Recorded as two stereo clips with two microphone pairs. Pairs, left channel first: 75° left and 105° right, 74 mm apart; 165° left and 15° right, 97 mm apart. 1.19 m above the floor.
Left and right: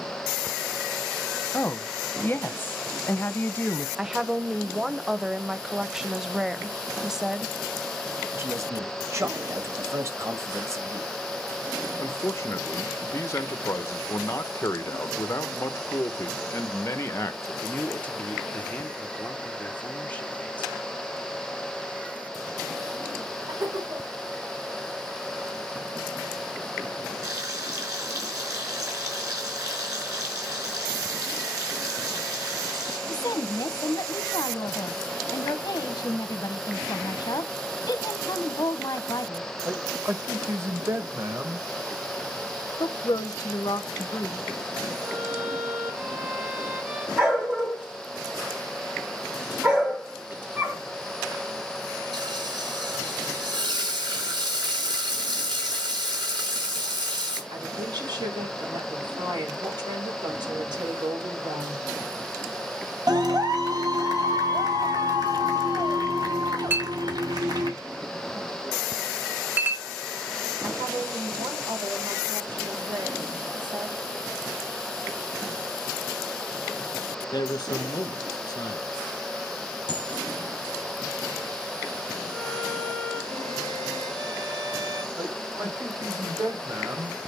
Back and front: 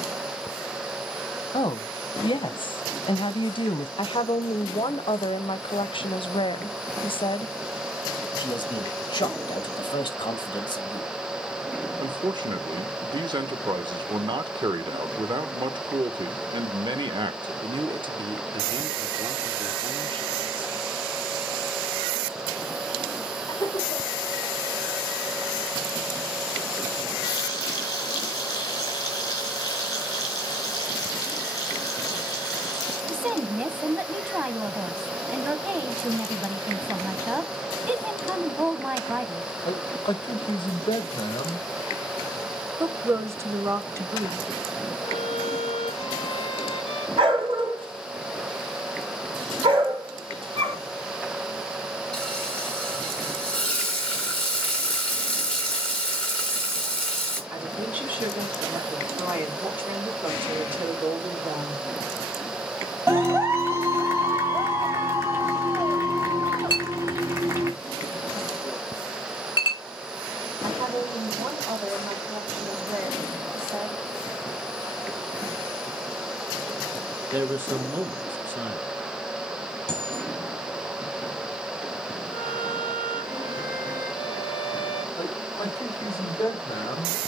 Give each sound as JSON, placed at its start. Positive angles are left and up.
{"t": 1.5, "sound": "a woman speaking", "azimuth_deg": 135, "distance_m": 0.5}
{"t": 4.0, "sound": "a woman speaking", "azimuth_deg": 170, "distance_m": 0.7}
{"t": 8.4, "sound": "a man speaking", "azimuth_deg": -155, "distance_m": 1.4}
{"t": 12.0, "sound": "a man speaking", "azimuth_deg": 25, "distance_m": 0.9}
{"t": 17.6, "sound": "a man speaking", "azimuth_deg": 10, "distance_m": 1.1}
{"t": 23.5, "sound": "laughter", "azimuth_deg": -135, "distance_m": 3.5}
{"t": 27.2, "sound": "frying", "azimuth_deg": -145, "distance_m": 4.0}
{"t": 33.1, "sound": "a woman speaking", "azimuth_deg": 55, "distance_m": 0.9}
{"t": 39.6, "sound": "a man speaking", "azimuth_deg": -160, "distance_m": 1.1}
{"t": 42.8, "sound": "a woman speaking", "azimuth_deg": 50, "distance_m": 0.9}
{"t": 45.0, "sound": "a violin", "azimuth_deg": -165, "distance_m": 1.7}
{"t": 47.2, "sound": "a dog barking", "azimuth_deg": -35, "distance_m": 3.5}
{"t": 52.1, "sound": "frying", "azimuth_deg": -115, "distance_m": 6.0}
{"t": 57.5, "sound": "a woman speaking", "azimuth_deg": -90, "distance_m": 4.0}
{"t": 63.1, "sound": "a clap", "azimuth_deg": -80, "distance_m": 2.0}
{"t": 66.7, "sound": "a clink", "azimuth_deg": -165, "distance_m": 2.5}
{"t": 70.6, "sound": "a woman speaking", "azimuth_deg": -100, "distance_m": 4.0}
{"t": 77.3, "sound": "a man speaking", "azimuth_deg": 50, "distance_m": 1.4}
{"t": 79.9, "sound": "a dropped coin", "azimuth_deg": -115, "distance_m": 3.5}
{"t": 82.3, "sound": "a violin", "azimuth_deg": -130, "distance_m": 6.0}
{"t": 85.2, "sound": "a man speaking", "azimuth_deg": -145, "distance_m": 3.5}